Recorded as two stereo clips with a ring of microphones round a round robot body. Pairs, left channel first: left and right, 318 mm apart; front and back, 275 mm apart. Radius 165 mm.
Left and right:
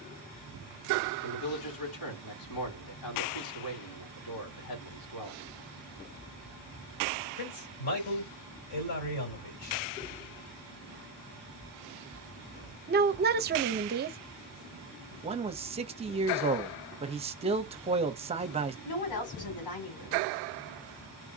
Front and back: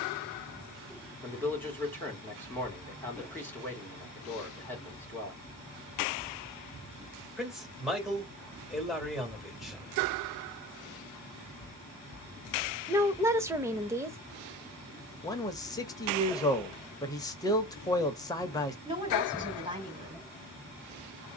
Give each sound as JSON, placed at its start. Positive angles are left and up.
{"t": 1.2, "sound": "a man speaking", "azimuth_deg": 80, "distance_m": 3.5}
{"t": 7.4, "sound": "a man speaking", "azimuth_deg": 90, "distance_m": 3.5}
{"t": 12.9, "sound": "a woman speaking", "azimuth_deg": -110, "distance_m": 0.6}
{"t": 15.2, "sound": "a man speaking", "azimuth_deg": -55, "distance_m": 0.9}
{"t": 18.9, "sound": "a woman speaking", "azimuth_deg": 110, "distance_m": 3.5}